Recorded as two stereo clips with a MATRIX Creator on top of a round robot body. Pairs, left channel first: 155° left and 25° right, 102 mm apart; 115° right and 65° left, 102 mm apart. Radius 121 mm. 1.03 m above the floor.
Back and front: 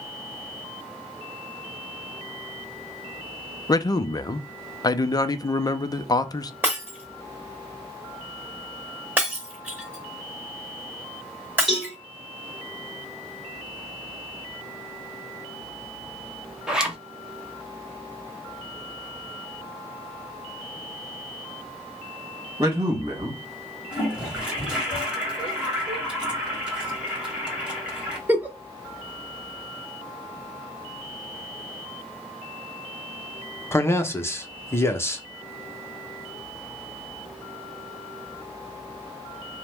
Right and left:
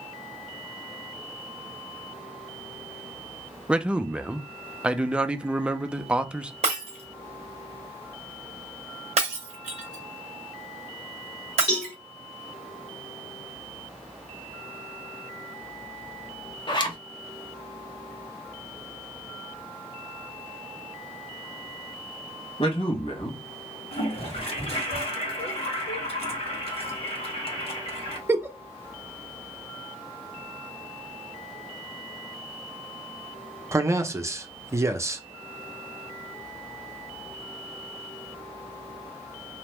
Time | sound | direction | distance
3.7 | a man speaking | 140° left | 0.6 m
6.6 | breaking glass | 50° left | 0.7 m
11.7 | a cowbell | 110° right | 1.8 m
16.7 | a zipper | 105° right | 1.1 m
22.6 | a man speaking | 80° right | 1.3 m
23.9 | a toilet flushing | 105° right | 1.6 m
28.3 | a giggle | 30° left | 0.8 m
33.7 | a man speaking | 110° left | 0.8 m